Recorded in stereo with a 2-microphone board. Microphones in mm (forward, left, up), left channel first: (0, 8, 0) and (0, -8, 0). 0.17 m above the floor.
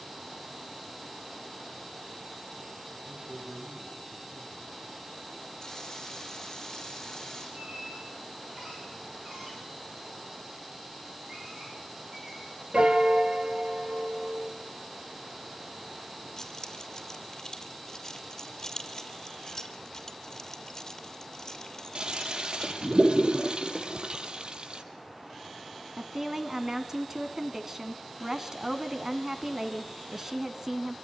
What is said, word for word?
A feeling amounting to a conviction rushed over the unhappy lady as she had seen him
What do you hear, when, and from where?
3.1 s a man speaking: 65° right (ahead or behind), 8 m
5.6 s frying: 25° left (ahead or behind), 8 m
7.6 s a squeak: 45° right (ahead or behind), 9 m
12.7 s a piano: 65° right (ahead or behind), 1.8 m
16.4 s keys jangling: 35° left (ahead or behind), 2.5 m
21.9 s a toilet flushing: 60° right (ahead or behind), 2 m
26.0 s a woman speaking: 25° right (ahead or behind), 1.8 m